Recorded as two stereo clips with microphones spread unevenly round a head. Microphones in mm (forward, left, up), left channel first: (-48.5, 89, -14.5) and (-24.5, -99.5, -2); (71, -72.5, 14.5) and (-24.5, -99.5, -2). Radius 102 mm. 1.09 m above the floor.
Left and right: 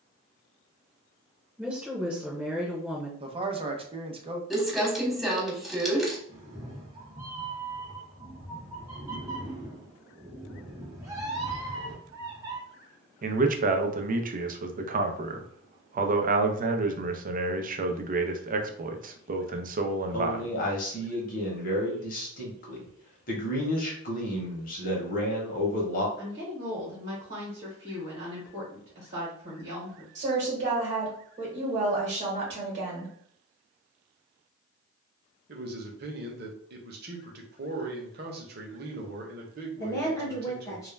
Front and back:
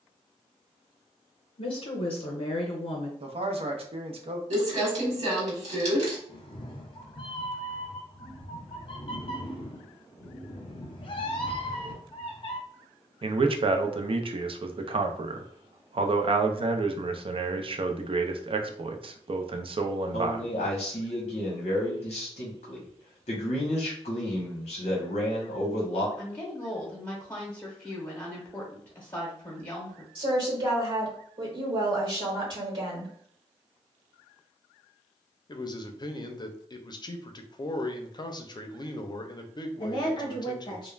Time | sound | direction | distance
1.6 | a woman speaking | 5° left | 0.5 m
3.2 | a man speaking | 145° right | 0.6 m
4.5 | crumpling | 170° right | 1.2 m
6.3 | a cat meowing | 10° right | 0.6 m
13.2 | a man speaking | 130° right | 0.5 m
20.1 | a man speaking | 50° left | 0.8 m
26.2 | a woman speaking | 60° right | 1.0 m
30.1 | a woman speaking | 135° right | 1.2 m
35.5 | a man speaking | 35° right | 0.6 m
39.8 | a woman speaking | 40° left | 0.8 m